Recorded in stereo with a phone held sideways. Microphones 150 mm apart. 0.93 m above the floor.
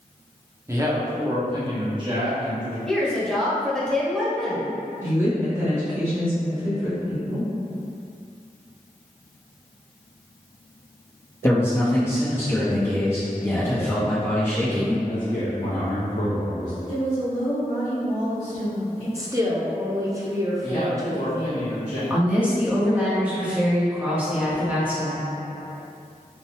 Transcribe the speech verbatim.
He had a poor opinion of Jack and pres- Here's a job for the Tin Woodman. Do you admit that education is a benefit for the people? There was nothing sinister in the gaze, yet I felt my body shaking. Let's get it. Wow, proposal. There was a low, rotting wall of stone. It's still only three or four. He had a poor opinion of Jack. On this, the Overlanders were ferried across the Athabasca.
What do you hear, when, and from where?
0.7 s a man speaking: 20° right (ahead or behind), 0.5 m; by 2.8 s 30° right (ahead or behind), 1.4 m
2.9 s a woman speaking: 5° left (ahead or behind), 0.6 m
5.0 s a woman speaking: 35° right (ahead or behind), 1.4 m
11.4 s a man speaking: 15° left (ahead or behind), 0.8 m
15.1 s a man speaking: 60° left (ahead or behind), 0.5 m
16.8 s a woman speaking: 45° left (ahead or behind), 1.8 m
19.1 s a woman speaking: 20° right (ahead or behind), 0.5 m
20.6 s a man speaking: 65° left (ahead or behind), 1.2 m
22.1 s a woman speaking: 10° right (ahead or behind), 0.9 m